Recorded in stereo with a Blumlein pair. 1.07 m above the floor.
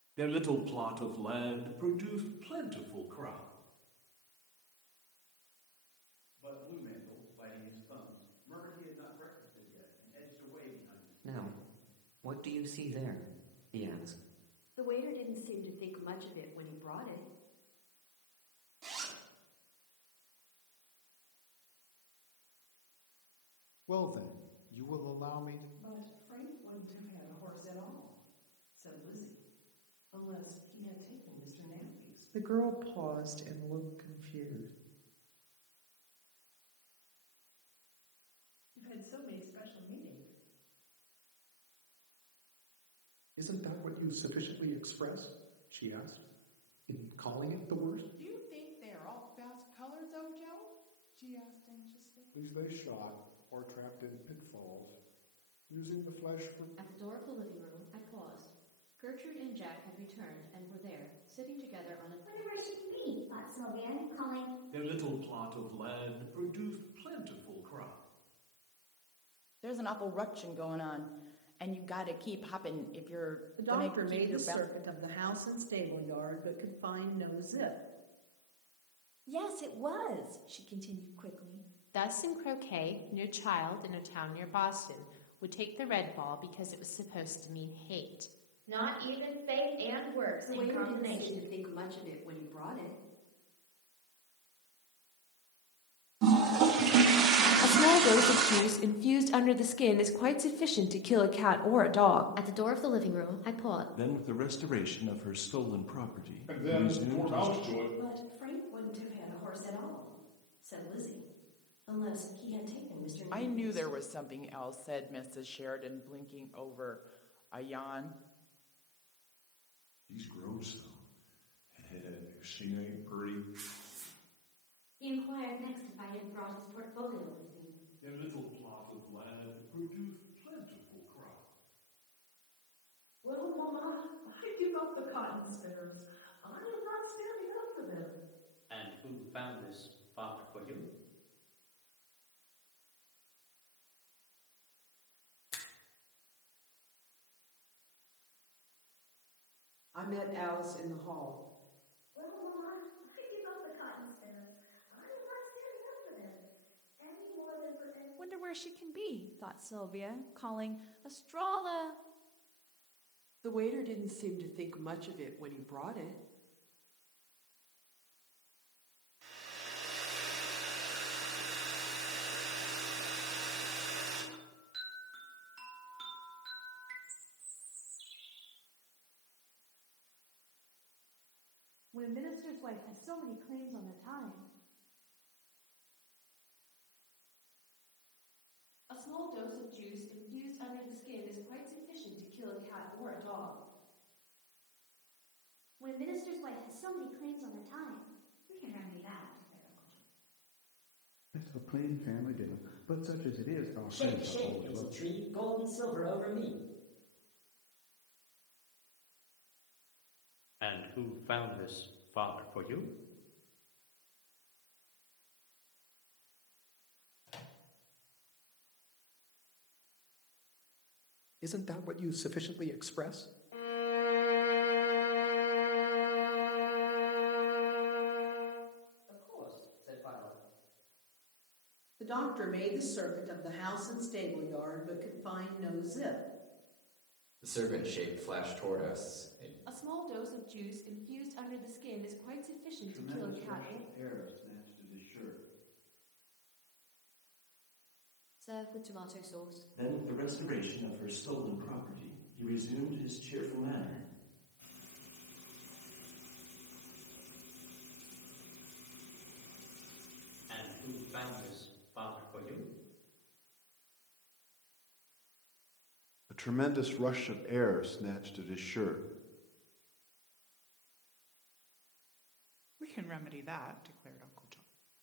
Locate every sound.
0.2 s a man speaking: 25° right, 0.9 m; by 3.4 s 10° right, 2.5 m
6.4 s a man speaking: 55° left, 3 m
11.2 s a man speaking: 50° right, 0.8 m
14.8 s a woman speaking: 60° left, 0.9 m
18.8 s a zipper: 25° right, 1.5 m
23.9 s a man speaking: 65° left, 0.5 m
25.8 s a woman speaking: 55° left, 3 m
32.3 s a woman speaking: 45° right, 0.8 m
38.8 s a woman speaking: 55° left, 1.4 m
43.4 s a man speaking: 65° right, 0.7 m
48.2 s a woman speaking: 20° left, 1.6 m
52.3 s a man speaking: 65° left, 0.7 m
56.8 s a woman speaking: 25° right, 1.2 m
62.2 s a woman speaking: 65° left, 3.5 m
64.7 s a man speaking: 45° right, 1.4 m
69.6 s a woman speaking: 5° left, 0.7 m
73.6 s a woman speaking: 65° right, 0.6 m
79.3 s a woman speaking: 25° right, 0.8 m
81.9 s a woman speaking: 55° left, 0.5 m
88.7 s a woman speaking: 60° right, 1.1 m
90.5 s a woman speaking: 40° left, 1.9 m
96.2 s a toilet flushing: 35° right, 0.9 m
97.6 s a woman speaking: 30° left, 0.6 m
102.4 s a woman speaking: 35° left, 0.7 m
104.0 s a man speaking: 45° left, 0.6 m
106.5 s a man speaking: 25° left, 2 m
107.9 s a woman speaking: 40° left, 2.5 m
113.3 s a woman speaking: 10° left, 0.5 m
120.1 s a man speaking: 40° left, 1.3 m
123.5 s tearing paper: 25° right, 2.5 m
125.0 s a woman speaking: 40° left, 4 m
128.0 s a man speaking: 65° left, 1.4 m
133.2 s a woman speaking: 65° left, 4 m
138.7 s a man speaking: 5° left, 3 m
145.5 s a finger snap: 35° left, 1.2 m
149.9 s a woman speaking: 5° right, 2 m
152.2 s a woman speaking: 55° left, 4 m
158.2 s a woman speaking: 5° right, 0.5 m
163.4 s a woman speaking: 25° right, 0.7 m
169.2 s a hair dryer: 40° right, 1.8 m
174.3 s a chime: 10° right, 2.5 m
177.0 s a bird: 20° right, 2 m
181.9 s a woman speaking: 40° right, 0.7 m
188.9 s a woman speaking: 50° left, 2.5 m
195.8 s a woman speaking: 35° right, 1.5 m
198.5 s a woman speaking: 50° left, 1.7 m
201.3 s a man speaking: 55° left, 0.5 m
203.9 s a man speaking: 40° left, 2.0 m
210.6 s a man speaking: 55° left, 0.7 m
217.3 s a microwave: 35° left, 0.8 m
221.4 s a man speaking: 15° left, 0.6 m
223.5 s a violin: 60° left, 0.7 m
229.1 s a man speaking: 60° left, 4 m
232.0 s a woman speaking: straight ahead, 2.5 m
237.4 s a man speaking: 25° right, 2.5 m
239.7 s a woman speaking: 45° right, 1.1 m
242.8 s a man speaking: 60° left, 1.4 m
248.4 s a woman speaking: 5° left, 1.2 m
249.8 s a man speaking: 50° left, 3.5 m
254.6 s frying: 55° left, 4 m
260.5 s a man speaking: 15° left, 3 m
266.3 s a man speaking: 5° left, 0.8 m
272.8 s a woman speaking: 10° right, 0.6 m